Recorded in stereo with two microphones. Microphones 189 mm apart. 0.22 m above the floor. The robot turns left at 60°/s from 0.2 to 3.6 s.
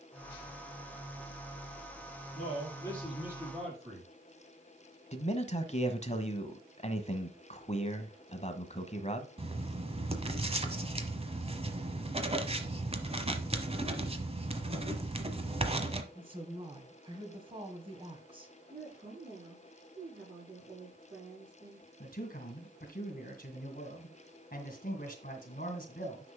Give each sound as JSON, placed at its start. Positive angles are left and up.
{"t": 2.4, "sound": "a man speaking", "azimuth_deg": 45, "distance_m": 6.5}
{"t": 5.1, "sound": "a man speaking", "side_deg": 35, "distance_m": 1.2}
{"t": 9.4, "sound": "writing", "side_deg": -30, "distance_m": 1.1}
{"t": 16.1, "sound": "a woman speaking", "side_deg": -25, "distance_m": 2.0}
{"t": 18.7, "sound": "a woman speaking", "side_deg": -45, "distance_m": 6.5}
{"t": 22.0, "sound": "a man speaking", "side_deg": 45, "distance_m": 2.5}